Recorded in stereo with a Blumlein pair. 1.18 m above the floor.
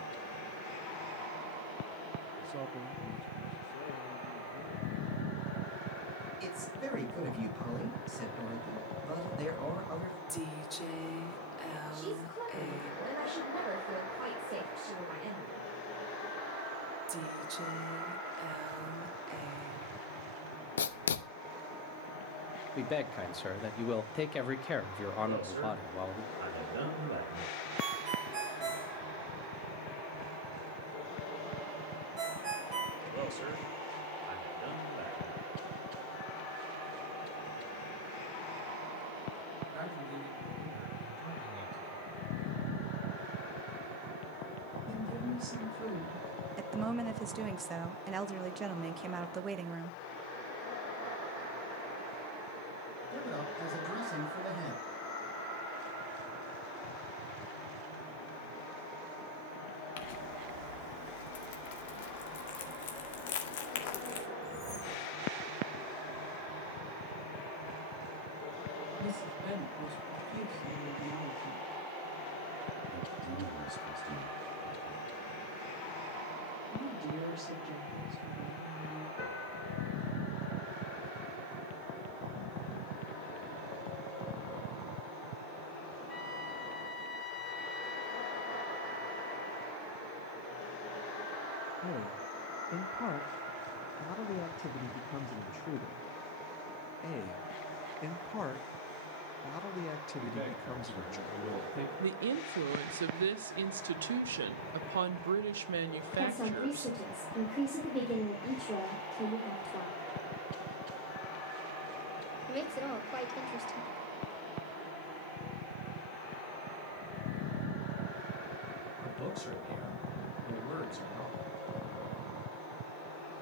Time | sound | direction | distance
2.4 | a man speaking | 55° right | 0.8 m
6.4 | a man speaking | straight ahead | 6.5 m
10.3 | a woman speaking | straight ahead | 2.5 m
11.9 | a woman speaking | 25° right | 4 m
17.1 | a woman speaking | 35° right | 1.3 m
20.8 | writing | 65° left | 0.8 m
22.8 | a man speaking | 20° left | 1.1 m
25.2 | a man speaking | 60° right | 1.8 m
27.8 | a ringtone | 30° right | 2.5 m
33.1 | a man speaking | 40° right | 2.5 m
39.7 | a man speaking | 35° right | 8 m
44.9 | a woman speaking | 25° right | 7.5 m
46.6 | a woman speaking | 20° right | 0.8 m
53.1 | a man speaking | 10° right | 6.5 m
60.0 | crumpling | 55° left | 1.7 m
64.4 | a whoosh | 20° left | 5.5 m
69.0 | a woman speaking | 20° right | 8.5 m
72.9 | a man speaking | 20° right | 7.5 m
76.7 | a woman speaking | 20° right | 8.5 m
79.2 | a piano | 25° left | 7.5 m
86.1 | a trumpet | 10° left | 3.5 m
91.8 | a man speaking | 40° left | 0.9 m
97.0 | a man speaking | 20° left | 0.9 m
100.2 | a man speaking | 10° right | 9 m
102.0 | a woman speaking | 65° right | 0.7 m
106.2 | a woman speaking | straight ahead | 2.5 m
112.5 | a woman speaking | 10° right | 2.5 m
119.0 | a man speaking | 15° left | 6.5 m